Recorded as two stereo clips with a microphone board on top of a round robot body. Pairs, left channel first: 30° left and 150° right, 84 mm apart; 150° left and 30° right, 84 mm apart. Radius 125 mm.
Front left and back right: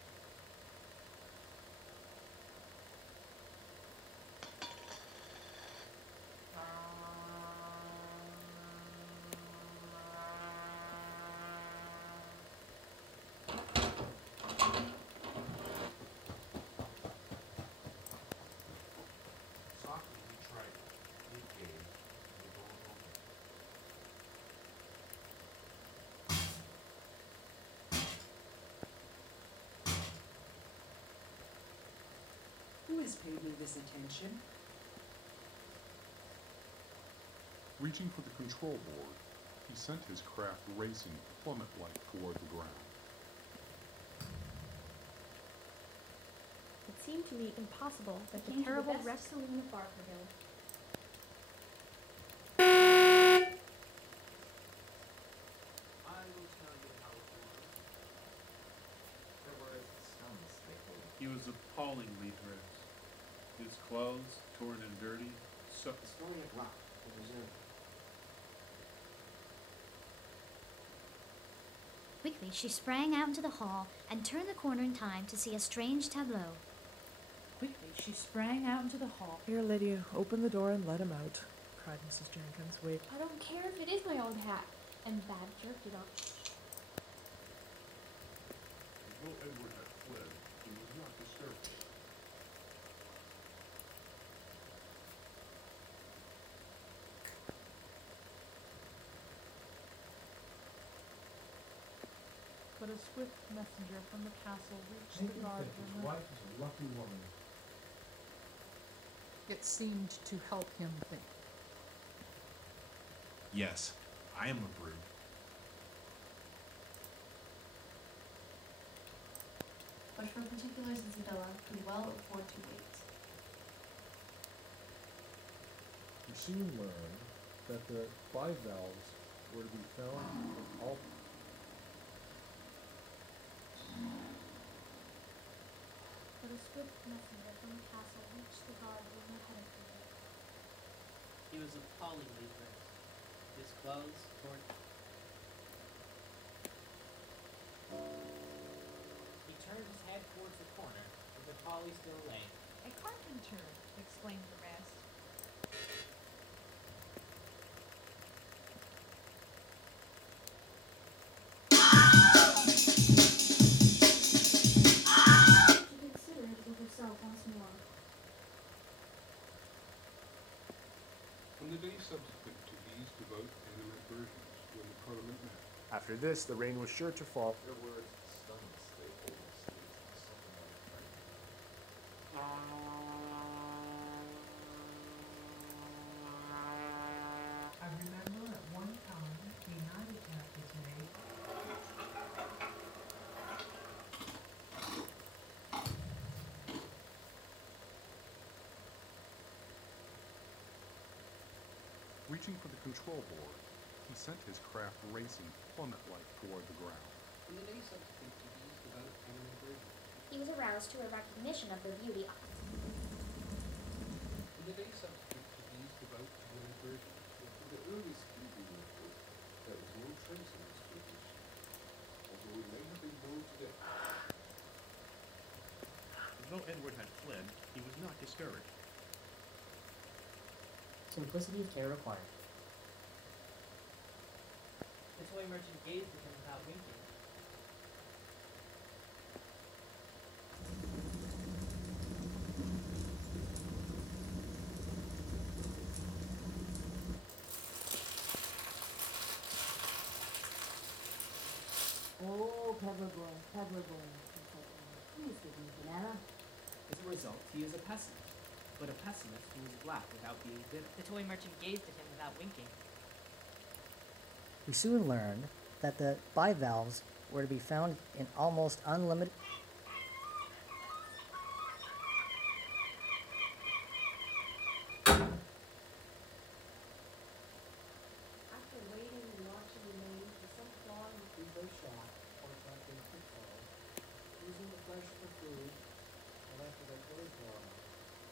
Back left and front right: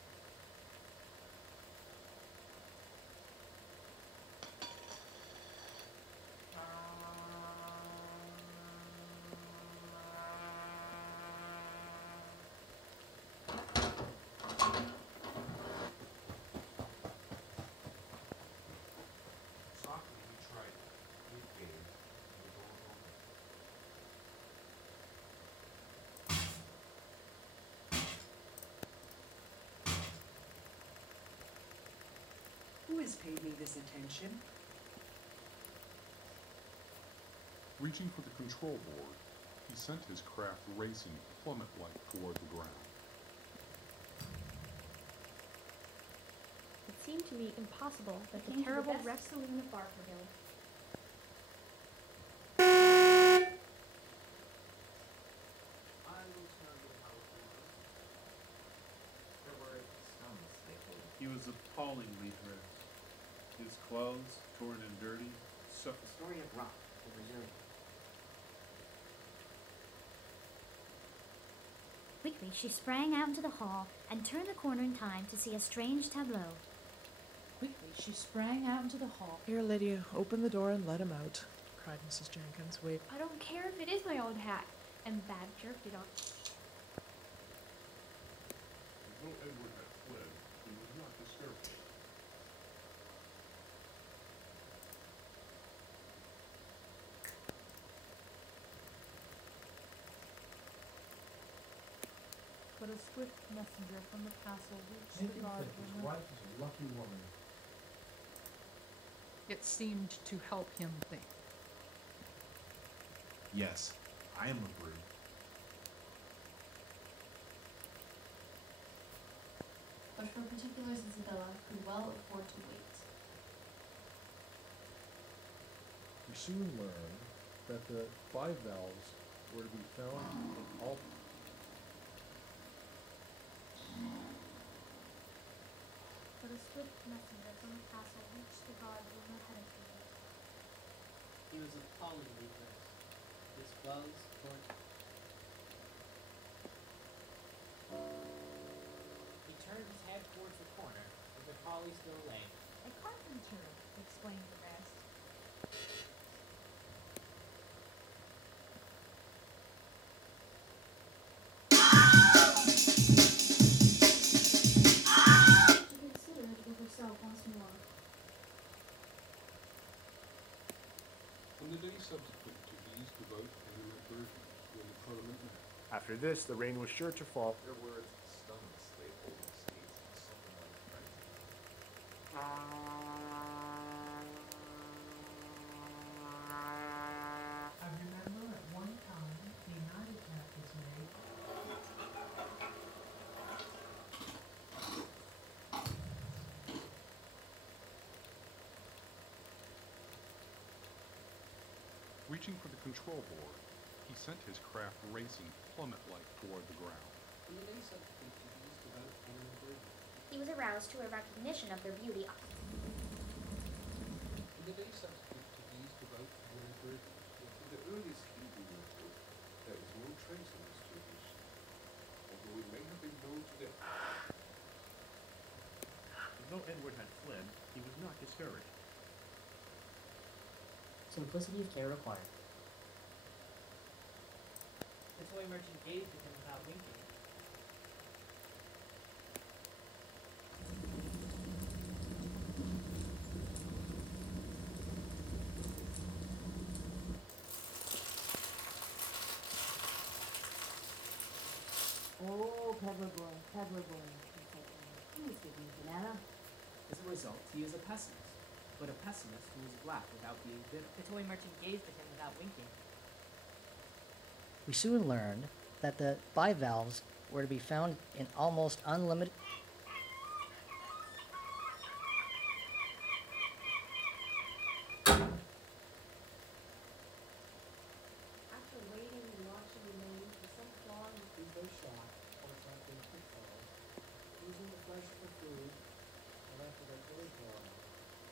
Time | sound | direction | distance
4.4 | a dropped coin | 65° right | 0.7 m
6.5 | a trumpet | 170° left | 0.9 m
13.5 | a sliding door | 170° right | 0.7 m
16.0 | running footsteps | 30° right | 1.7 m
19.7 | a man speaking | 100° left | 4.5 m
26.3 | a rattle | 75° left | 5 m
32.9 | a woman speaking | 50° left | 2.5 m
37.8 | a man speaking | straight behind | 1.0 m
44.2 | a thud | 145° left | 3 m
46.9 | a woman speaking | 10° left | 0.9 m
48.4 | a woman speaking | 90° right | 2.5 m
52.6 | an alarm | 25° right | 1.2 m
56.0 | a man speaking | 120° left | 5 m
59.4 | a man speaking | 80° left | 6 m
61.2 | a man speaking | 95° left | 1.7 m
66.0 | a man speaking | 140° right | 2.5 m
72.2 | a woman speaking | 130° left | 0.8 m
77.6 | a woman speaking | 25° right | 1.6 m
79.5 | a woman speaking | 125° right | 0.5 m
83.1 | a woman speaking | 135° right | 1.4 m
86.2 | a camera shutter | 70° right | 0.9 m
89.1 | a man speaking | 95° left | 6 m
91.6 | whispering | 165° right | 1.2 m
97.2 | a finger snap | 20° left | 1.8 m
102.8 | a woman speaking | 140° left | 0.9 m
105.1 | a man speaking | 90° left | 4.5 m
109.5 | a woman speaking | 140° right | 0.9 m
113.5 | a man speaking | 55° right | 1.3 m
120.2 | a woman speaking | 15° right | 3.5 m
126.3 | a man speaking | 120° right | 1.1 m
130.0 | dripping | 95° left | 6.5 m
136.4 | a woman speaking | 160° right | 2.0 m
141.5 | a man speaking | 125° left | 2.5 m
144.7 | chopping | 40° left | 0.6 m
147.9 | a guitar | 130° right | 1.2 m
149.5 | a man speaking | 5° left | 1.9 m
152.8 | a woman speaking | 115° left | 1.4 m
155.7 | a buzzer | 145° left | 1.9 m
161.7 | a scream | straight ahead | 1.8 m
165.8 | a woman speaking | 100° left | 3.5 m
171.6 | a man speaking | 135° left | 2.5 m
175.9 | a man speaking | 160° right | 0.7 m
177.6 | a man speaking | 55° left | 2.5 m
182.3 | a trumpet | 145° right | 0.6 m
187.8 | a woman speaking | 110° left | 6.5 m
191.1 | dishes clattering | 135° left | 2.5 m
194.1 | chewing | 115° left | 6 m
195.8 | a thud | 50° left | 1.8 m
202.3 | a man speaking | 75° left | 0.7 m
207.5 | a man speaking | 105° left | 2.5 m
210.3 | a woman speaking | 45° left | 1.7 m
212.4 | a crack | 85° left | 1.6 m
214.6 | a man speaking | 35° right | 3 m
217.6 | a man speaking | 65° left | 3 m
223.8 | breathing | 60° left | 1.6 m
226.4 | a man speaking | 125° left | 1.0 m
231.1 | a man speaking | 175° left | 1.4 m
235.2 | a woman speaking | 90° left | 3 m
240.5 | a crack | 160° left | 1.3 m
247.3 | crumpling | 175° left | 2.5 m
252.2 | a woman speaking | 95° right | 2.0 m
256.9 | a man speaking | 85° right | 1.5 m
261.0 | a woman speaking | 55° right | 1.3 m
264.7 | a man speaking | 135° right | 0.6 m
269.4 | a bird | 90° left | 4.5 m
275.1 | a door slam | 110° left | 5.5 m
278.5 | a woman speaking | 90° left | 4 m
281.3 | a man speaking | 40° right | 3.5 m